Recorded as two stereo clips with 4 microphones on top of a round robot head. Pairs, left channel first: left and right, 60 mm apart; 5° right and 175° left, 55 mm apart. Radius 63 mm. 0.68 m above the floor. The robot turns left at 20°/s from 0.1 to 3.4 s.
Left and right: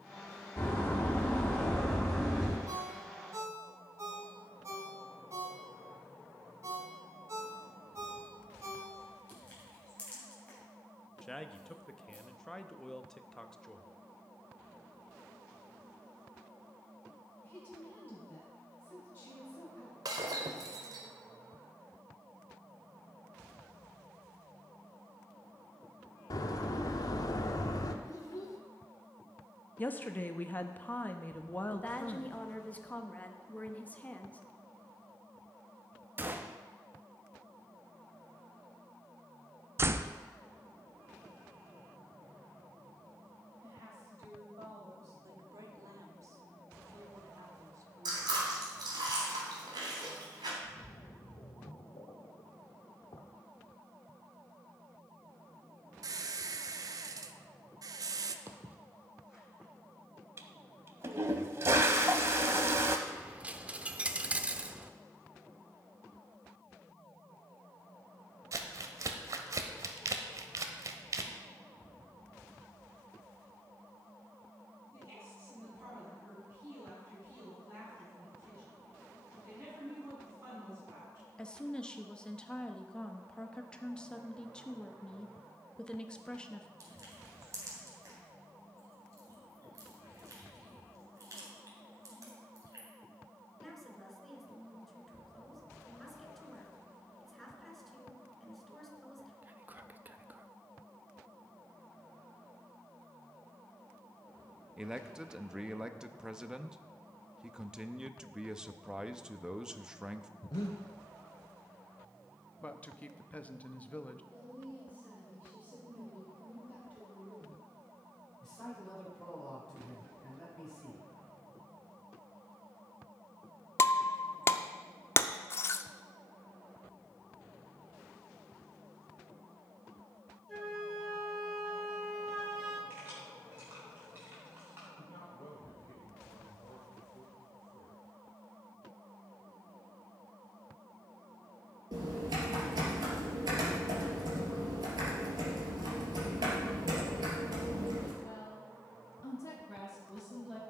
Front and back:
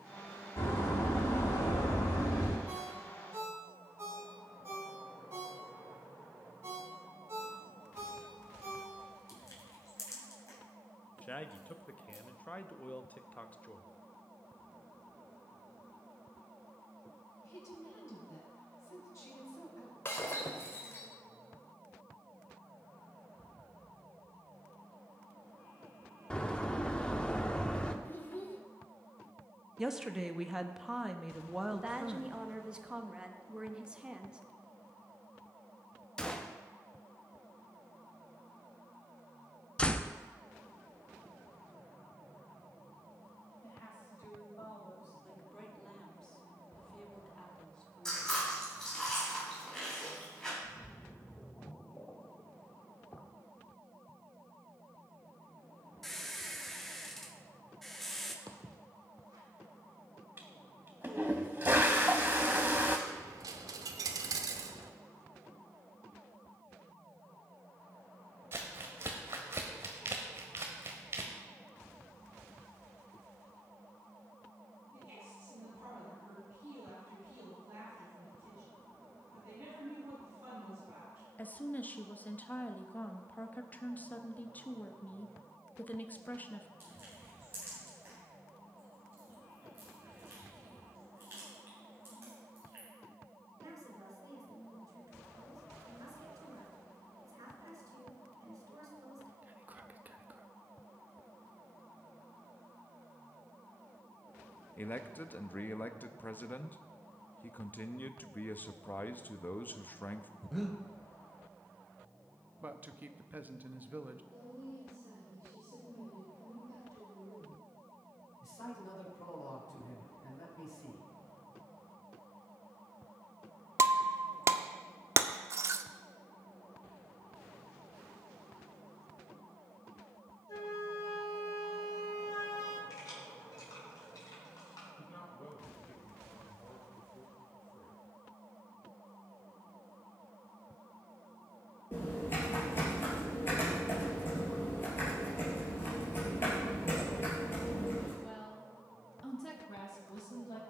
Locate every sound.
0.6 s a door slam: 35° left, 4 m; by 2.6 s 5° right, 4 m
2.7 s a ringtone: 115° right, 3 m; by 8.9 s 130° right, 3 m
9.3 s crushing: 20° left, 2.5 m
11.2 s a man speaking: 20° left, 0.6 m
17.4 s a woman speaking: 25° left, 4.5 m
20.1 s breaking glass: 60° right, 1.2 m
26.3 s a door slam: 70° left, 1.0 m
28.1 s a child speaking: 55° left, 1.6 m
29.8 s a woman speaking: 105° left, 0.9 m
31.7 s a woman speaking: 125° left, 1.1 m
36.2 s a gunshot: 70° right, 1.0 m
39.8 s a door slam: 65° right, 0.6 m
43.6 s a woman speaking: 50° right, 3.5 m
45.2 s a woman speaking: 80° right, 1.9 m
48.0 s chewing: 85° right, 3.5 m
50.6 s a splash: 70° left, 1.3 m
56.0 s a squeak: 90° right, 0.7 m
58.5 s footsteps: 135° right, 1.2 m; by 59.7 s 175° right, 2.5 m
60.4 s a toilet flushing: 115° right, 0.6 m
63.1 s a dropped coin: 160° right, 0.8 m
68.5 s crumpling: 125° right, 1.0 m
74.9 s a woman speaking: 140° right, 6 m
81.4 s a woman speaking: 25° left, 0.9 m
86.8 s crushing: 125° right, 3.5 m
93.6 s a woman speaking: straight behind, 4 m
99.4 s whispering: 140° right, 0.9 m
104.8 s a man speaking: 20° right, 0.7 m
110.4 s breathing: 85° left, 1.3 m
112.6 s a man speaking: 145° left, 0.9 m
114.3 s a woman speaking: 150° right, 3 m
118.4 s a man speaking: 5° left, 4 m
123.8 s breaking glass: 140° left, 0.5 m
130.5 s a flute: 5° left, 2 m
132.9 s keys jangling: 25° right, 3.5 m
135.0 s a man speaking: 60° left, 3.5 m
141.9 s typing on a keyboard: 65° right, 3 m
148.2 s a woman speaking: 80° left, 1.4 m
149.7 s a woman speaking: straight ahead, 5 m